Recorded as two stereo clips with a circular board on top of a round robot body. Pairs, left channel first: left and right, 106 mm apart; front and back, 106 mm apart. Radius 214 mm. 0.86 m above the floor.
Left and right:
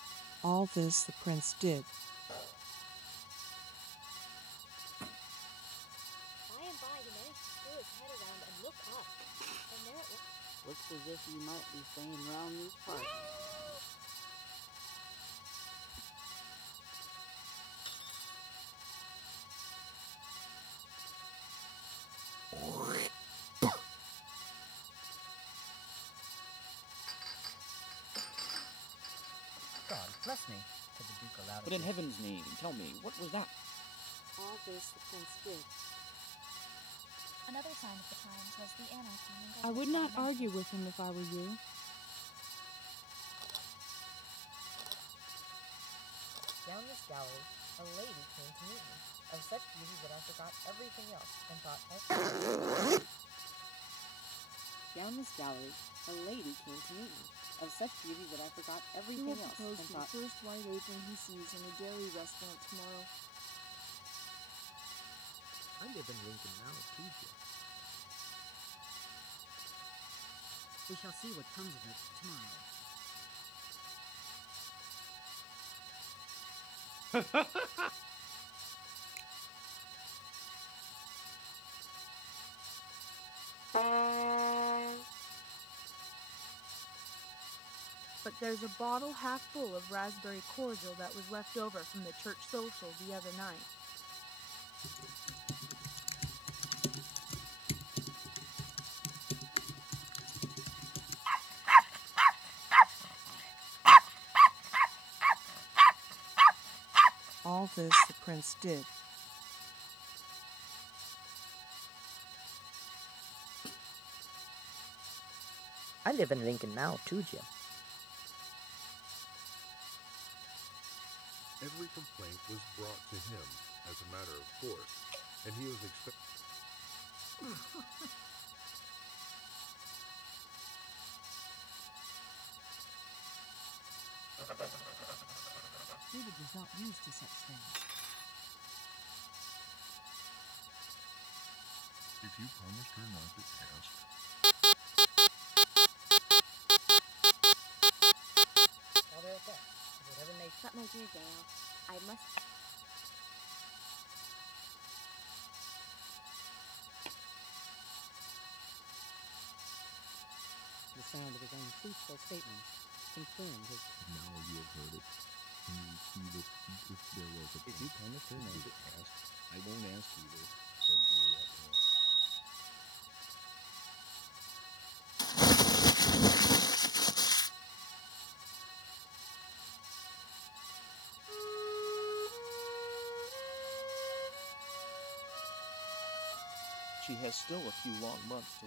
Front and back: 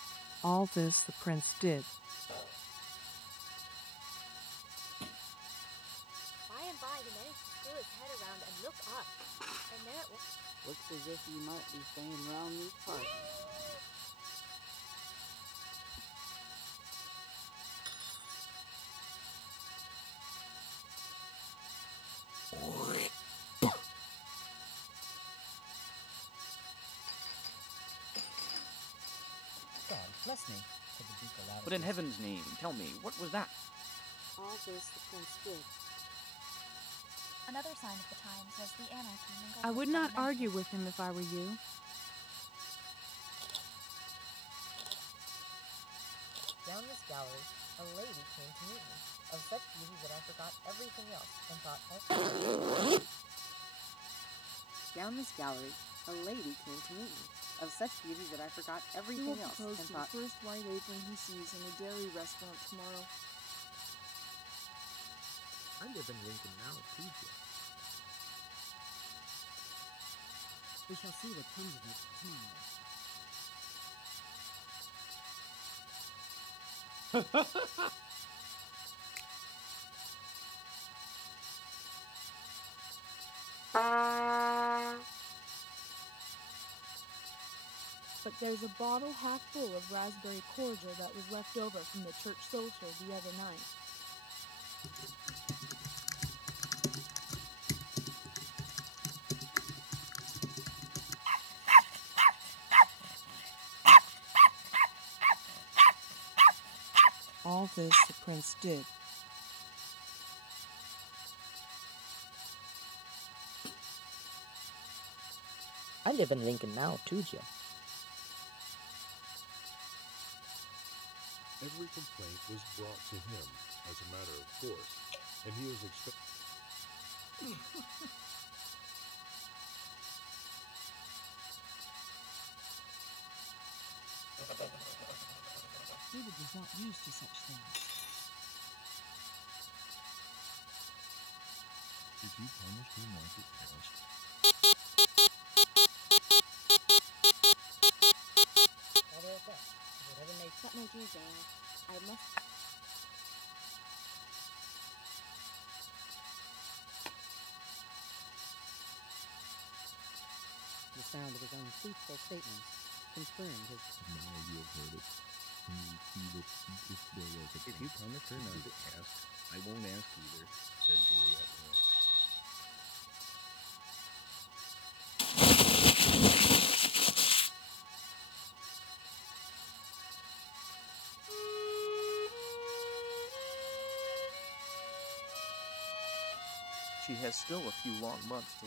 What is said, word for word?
All this the prince did. By and by, he managed to screw his head around and look up. And there it was. Looks as if you might be staying around these parts. God bless me, said the Duke aloud. But in heaven's name, tell me, what was that? All this the prince did. Another sign of the times was the anarchy. I would not argue with him if I were you. Down this gallery, a lady came to meet me, of such beauty that I forgot everything else and thought everything. Down this gallery, a lady came to meet me, of such beauty that I forgot everything else and thought. The first white apron he sees in a dairy restaurant tomorrow. I live in Lincoln now, too, Jeff. We shall see what comes of it tomorrow. But there's a bottle half full of raspberry cordial that was left over from the church social the other night. All this the prince did. I live in Lincoln now, too, Jim. Every complaint was brought to him as a matter of course, and he was expected. David was not used to such things. Did you promise her not to ask? Father of that, whatever may cut my do down, I must. The sound of his own truthful statements confirmed his. Now you have heard it. Can you see that if there was a... If you promise her not to ask, I won't ask either, said Juliet North. She has still a few long months to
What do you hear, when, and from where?
0.4 s a woman speaking: 75° right
2.3 s a gunshot: 40° left
5.0 s crushing: 155° right
6.5 s a woman speaking: 105° left
9.2 s a drawer: 85° right
10.6 s a man speaking: 135° left
12.9 s a cat meowing: 175° left
15.9 s knocking: 20° left
17.9 s cutlery clinking: 130° left
22.5 s throat clearing: 40° right
27.1 s a clink: 5° left
29.9 s a man speaking: 10° right
31.7 s a man speaking: 80° left
34.4 s a woman speaking: 50° right
37.5 s a woman speaking: 95° right
39.6 s a woman speaking: 90° left
43.4 s a camera shutter: 150° right
46.7 s a man speaking: 130° right
52.1 s a zipper: 145° right
55.0 s a man speaking: 65° left
59.2 s a woman speaking: 120° right
65.8 s a man speaking: 125° right
70.9 s a man speaking: 5° right
77.1 s laughter: 175° right
79.2 s a finger snap: 85° left
83.7 s a trumpet: 80° left
88.2 s a woman speaking: 175° left
94.8 s typing on a keyboard: 60° left
101.3 s a dog barking: 170° right
107.4 s a woman speaking: 155° right
113.7 s a snare drum: 45° left
116.0 s a man speaking: 155° right
121.6 s a man speaking: 160° right
125.1 s dripping: 20° right
127.4 s a giggle: 25° left
134.4 s writing: 10° right
136.1 s a woman speaking: 20° left
137.7 s cutlery clinking: 10° right
142.2 s a man speaking: 5° right
144.4 s an alarm: 10° right
149.1 s a man speaking: 165° right
150.6 s a woman speaking: straight ahead
152.4 s breaking glass: 70° left
157.1 s tapping: 90° right
160.9 s a man speaking: 130° left
164.0 s a man speaking: 155° right
167.7 s a man speaking: 80° right
170.8 s a fire alarm: 60° right
175.2 s crumpling: 35° left
181.3 s a violin: 30° left
187.0 s a man speaking: 60° left